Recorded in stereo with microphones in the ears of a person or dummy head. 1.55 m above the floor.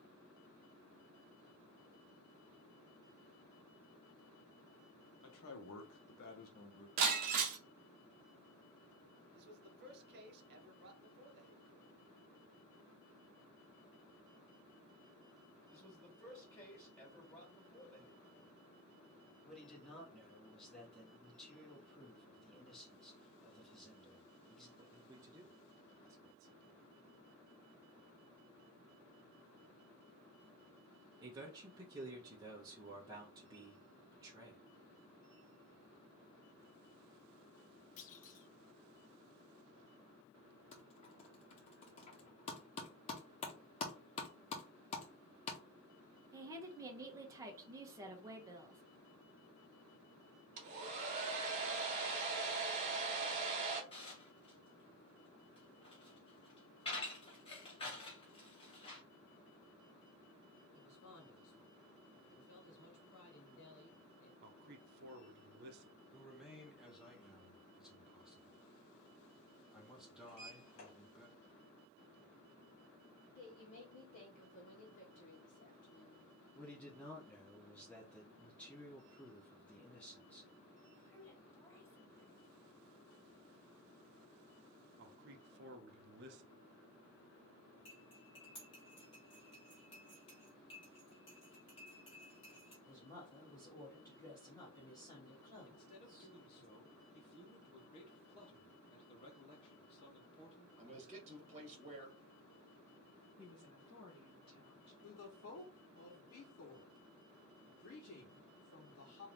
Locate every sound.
5.2 s a man speaking: 80° left, 1.2 m; by 6.9 s 25° left (ahead or behind), 0.9 m
7.0 s breaking glass: 50° right (ahead or behind), 0.9 m
9.3 s a man speaking: 55° right (ahead or behind), 1.0 m
15.7 s a man speaking: 20° left (ahead or behind), 2 m
19.4 s a man speaking: 5° left (ahead or behind), 1.4 m
24.8 s a man speaking: 15° right (ahead or behind), 0.6 m
31.2 s a man speaking: 20° right (ahead or behind), 1.1 m
38.0 s a clunk: 45° left (ahead or behind), 0.8 m
40.7 s typing on a keyboard: 40° left (ahead or behind), 1.2 m
46.3 s a woman speaking: 15° right (ahead or behind), 1.1 m
50.6 s a hair dryer: 40° right (ahead or behind), 1.5 m
53.9 s dishes clattering: 25° left (ahead or behind), 1.2 m
60.7 s a man speaking: 75° left (ahead or behind), 1.3 m
64.4 s a man speaking: 55° right (ahead or behind), 1.0 m
66.1 s a man speaking: centre (ahead or behind), 1.8 m
70.3 s a sliding door: 50° left (ahead or behind), 1.7 m
73.3 s a woman speaking: 70° left (ahead or behind), 1.4 m
76.5 s a man speaking: 10° left (ahead or behind), 0.8 m
80.8 s a woman speaking: 20° left (ahead or behind), 2 m
85.0 s a man speaking: 55° right (ahead or behind), 0.7 m
87.8 s cutlery clinking: 30° left (ahead or behind), 1.3 m
92.9 s a woman speaking: 20° left (ahead or behind), 1.3 m
95.7 s a man speaking: 35° left (ahead or behind), 1.2 m
100.8 s a man speaking: 35° right (ahead or behind), 1.8 m
103.4 s a woman speaking: 25° left (ahead or behind), 0.9 m
105.0 s a woman speaking: 75° left (ahead or behind), 1.2 m